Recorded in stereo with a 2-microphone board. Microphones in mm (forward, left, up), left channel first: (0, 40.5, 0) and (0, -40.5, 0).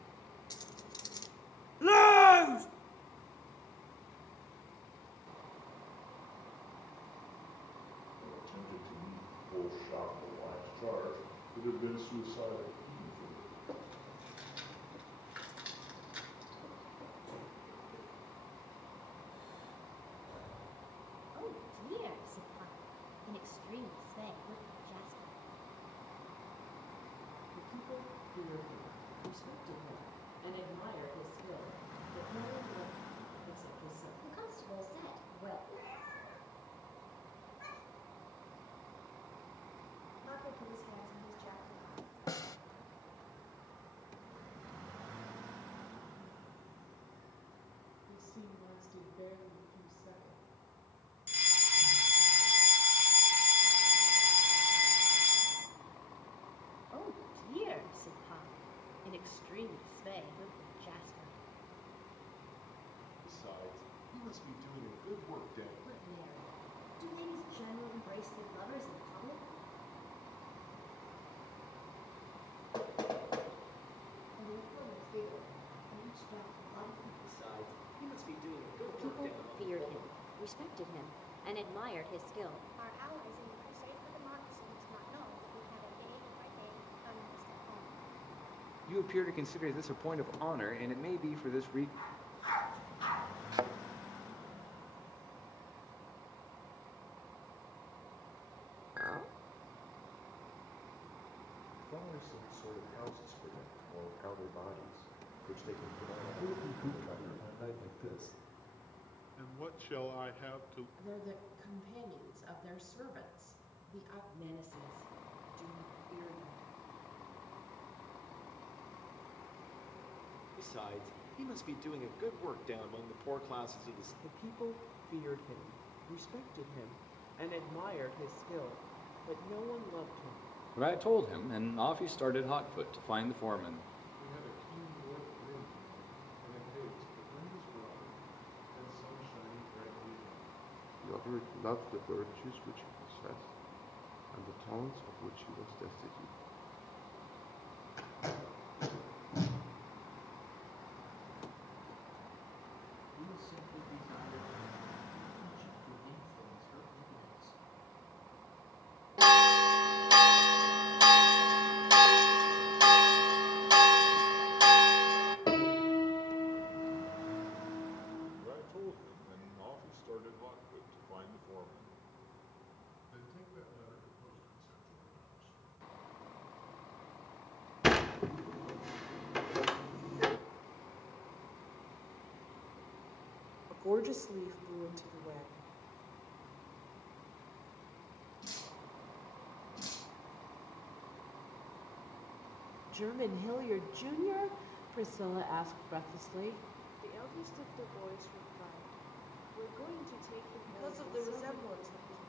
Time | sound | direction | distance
0.5 | keys jangling | 55° left (ahead or behind) | 0.7 m
1.8 | a shout | 30° left (ahead or behind) | 1.0 m
8.2 | a man speaking | 80° left | 8.5 m
13.5 | chewing | 20° right (ahead or behind) | 4 m
17.3 | breathing | 65° left (ahead or behind) | 4 m
21.3 | a woman speaking | 30° right (ahead or behind) | 1.7 m
27.6 | a woman speaking | 70° left (ahead or behind) | 5 m
34.2 | a woman speaking | 60° left (ahead or behind) | 5.5 m
35.7 | a cat meowing | 55° left (ahead or behind) | 5 m
40.2 | a woman speaking | 55° left (ahead or behind) | 5.5 m
42.3 | a snare drum | 45° left (ahead or behind) | 0.5 m
48.1 | a woman speaking | 60° left (ahead or behind) | 5.5 m
51.3 | a fire alarm | 20° right (ahead or behind) | 2.5 m
56.9 | a woman speaking | 20° left (ahead or behind) | 1.6 m
63.2 | a man speaking | 55° left (ahead or behind) | 3.5 m
65.8 | a woman speaking | 45° left (ahead or behind) | 5.5 m
72.7 | knocking | 65° left (ahead or behind) | 2.5 m
74.4 | a woman speaking | 65° left (ahead or behind) | 7 m
77.2 | a man speaking | 25° left (ahead or behind) | 6 m
78.9 | a woman speaking | 5° left (ahead or behind) | 1.1 m
82.8 | a woman speaking | 35° right (ahead or behind) | 1.7 m
88.9 | a man speaking | 5° left (ahead or behind) | 0.9 m
92.0 | a dog barking | 85° left | 3.5 m
93.5 | a thud | 55° right (ahead or behind) | 0.5 m
99.0 | a clink | 20° right (ahead or behind) | 0.5 m
101.8 | a man speaking | 35° left (ahead or behind) | 1.7 m
106.4 | a man speaking | 15° left (ahead or behind) | 2.5 m
109.4 | a man speaking | 20° left (ahead or behind) | 0.8 m
111.0 | a woman speaking | 5° left (ahead or behind) | 6.5 m
114.3 | a woman speaking | 25° right (ahead or behind) | 4.5 m
120.6 | a man speaking | 15° left (ahead or behind) | 1.3 m
124.2 | a woman speaking | 30° left (ahead or behind) | 1.1 m
130.8 | a man speaking | 15° left (ahead or behind) | 0.8 m
134.2 | a man speaking | 5° left (ahead or behind) | 5.5 m
141.0 | a man speaking | 20° left (ahead or behind) | 0.9 m
148.0 | tape being pulled | 45° left (ahead or behind) | 3 m
153.2 | a man speaking | 60° left (ahead or behind) | 6.5 m
159.2 | a bell | 60° right (ahead or behind) | 0.9 m
165.5 | a piano | 60° left (ahead or behind) | 1.0 m
168.4 | a man speaking | 35° right (ahead or behind) | 1.3 m
173.1 | a man speaking | 10° left (ahead or behind) | 5 m
177.8 | a sliding door | 5° right (ahead or behind) | 0.5 m
183.7 | a woman speaking | 35° right (ahead or behind) | 1.2 m
188.4 | dripping | 50° left (ahead or behind) | 9 m
192.9 | a woman speaking | 40° right (ahead or behind) | 1.2 m
197.0 | a woman speaking | 30° left (ahead or behind) | 1.3 m
200.7 | a woman speaking | 10° left (ahead or behind) | 2.5 m